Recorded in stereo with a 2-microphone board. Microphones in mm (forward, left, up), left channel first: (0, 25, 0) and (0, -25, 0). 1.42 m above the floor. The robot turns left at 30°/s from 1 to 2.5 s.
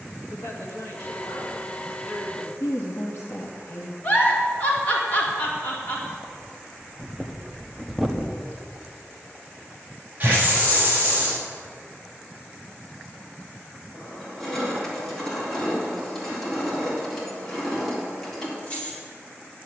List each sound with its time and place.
0.3 s a woman speaking: 60° left, 1.9 m; by 2.5 s 15° left, 1.9 m
2.6 s a woman speaking: 65° left (ahead or behind), 1.3 m
4.0 s a giggle: 35° left (ahead or behind), 2.5 m
6.2 s breathing: centre (ahead or behind), 1.0 m
10.2 s a hiss: 30° right (ahead or behind), 4 m
13.9 s crushing: 10° left (ahead or behind), 3.5 m
18.6 s keys jangling: 25° left (ahead or behind), 3 m